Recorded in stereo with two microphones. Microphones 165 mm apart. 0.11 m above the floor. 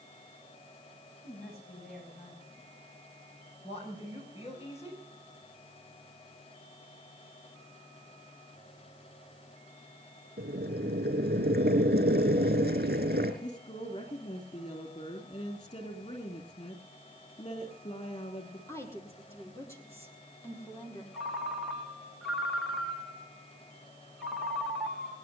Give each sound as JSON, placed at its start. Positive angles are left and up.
{"t": 1.2, "sound": "a woman speaking", "side_deg": 65, "distance_m": 8.5}
{"t": 3.6, "sound": "a woman speaking", "side_deg": 40, "distance_m": 7.0}
{"t": 10.4, "sound": "boiling", "side_deg": -75, "distance_m": 2.5}
{"t": 13.4, "sound": "a woman speaking", "side_deg": 45, "distance_m": 3.5}
{"t": 18.7, "sound": "a woman speaking", "side_deg": 15, "distance_m": 4.0}
{"t": 21.1, "sound": "a ringtone", "side_deg": 0, "distance_m": 1.6}